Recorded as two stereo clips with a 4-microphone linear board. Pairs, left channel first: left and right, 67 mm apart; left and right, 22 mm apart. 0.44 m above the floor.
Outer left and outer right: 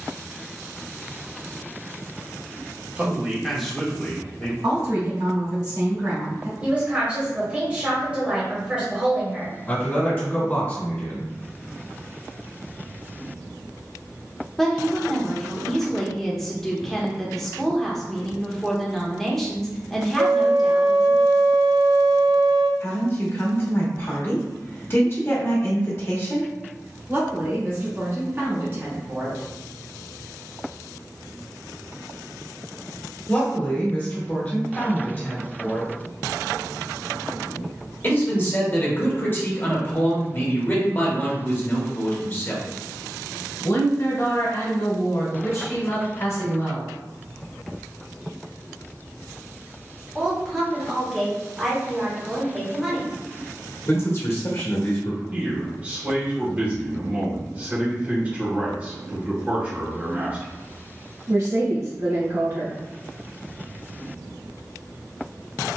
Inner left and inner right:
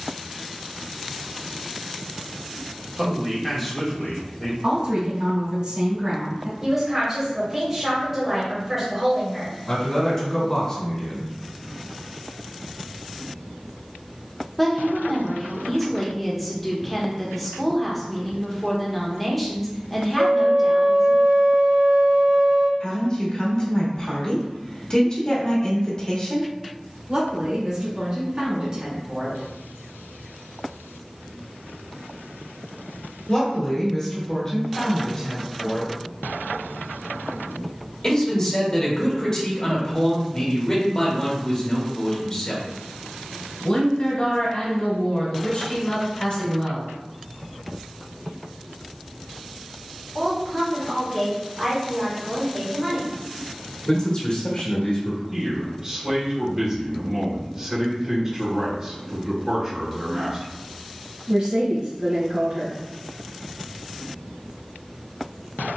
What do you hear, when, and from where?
3.0 s a man speaking: 20° right (ahead or behind), 0.9 m; by 4.5 s 20° left (ahead or behind), 1.1 m
4.6 s a woman speaking: 60° right (ahead or behind), 1.9 m
6.6 s a woman speaking: 15° right (ahead or behind), 1.3 m
9.7 s a man speaking: 25° left (ahead or behind), 1.7 m
14.6 s a woman speaking: 5° left (ahead or behind), 0.8 m
20.2 s a flute: 60° right (ahead or behind), 0.6 m
22.8 s a woman speaking: 40° left (ahead or behind), 1.0 m
27.1 s a woman speaking: 40° right (ahead or behind), 1.7 m
33.3 s a woman speaking: 30° left (ahead or behind), 1.4 m
38.0 s a man speaking: 35° left (ahead or behind), 1.2 m
43.6 s a woman speaking: 55° left (ahead or behind), 1.2 m
50.1 s a woman speaking: 5° right (ahead or behind), 1.5 m
53.9 s a man speaking: 45° left (ahead or behind), 1.2 m
55.3 s a man speaking: 25° right (ahead or behind), 1.7 m
61.3 s a woman speaking: 55° right (ahead or behind), 1.7 m